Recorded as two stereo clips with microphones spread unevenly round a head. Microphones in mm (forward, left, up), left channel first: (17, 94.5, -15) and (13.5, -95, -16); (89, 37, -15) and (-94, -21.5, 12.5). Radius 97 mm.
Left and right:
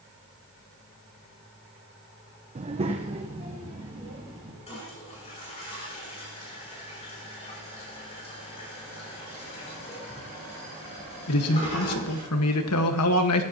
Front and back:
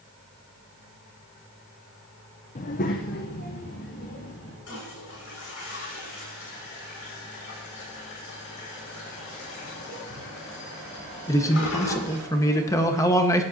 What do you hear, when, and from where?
2.5 s a child speaking: 40° right, 0.6 m; by 4.6 s 25° right, 3 m
4.7 s a toilet flushing: 30° left, 6.5 m
11.3 s a man speaking: 90° left, 1.7 m